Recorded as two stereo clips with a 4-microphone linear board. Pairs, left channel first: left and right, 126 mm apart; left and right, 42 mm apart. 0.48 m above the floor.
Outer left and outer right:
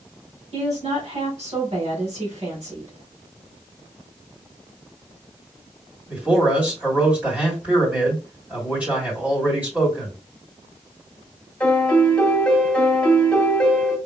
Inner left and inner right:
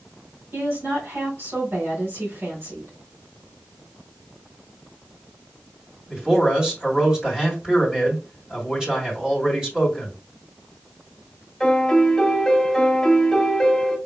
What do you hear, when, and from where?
0.5 s a woman speaking: 65° right (ahead or behind), 2.5 m
6.1 s a man speaking: 15° right (ahead or behind), 2 m
11.6 s a piano: 10° left (ahead or behind), 1.9 m